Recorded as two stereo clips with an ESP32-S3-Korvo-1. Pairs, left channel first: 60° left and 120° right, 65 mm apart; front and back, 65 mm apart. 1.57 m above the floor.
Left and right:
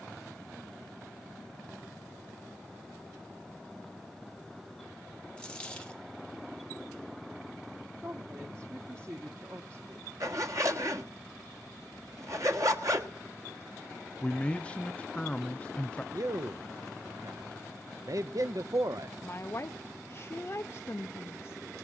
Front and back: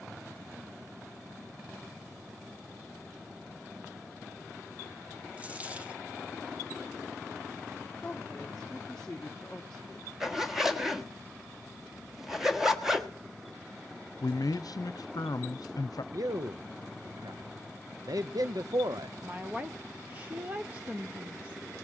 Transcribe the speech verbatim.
We made some experiments and found... You! They've been before us. My wife, she likes them things.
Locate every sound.
5.4 s a dropped coin: 125° left, 1.2 m
8.0 s a woman speaking: 75° right, 1.0 m
10.2 s a zipper: 95° right, 1.6 m
14.2 s a man speaking: 10° right, 0.8 m
16.1 s a man speaking: 155° right, 0.5 m
19.2 s a woman speaking: 115° left, 0.5 m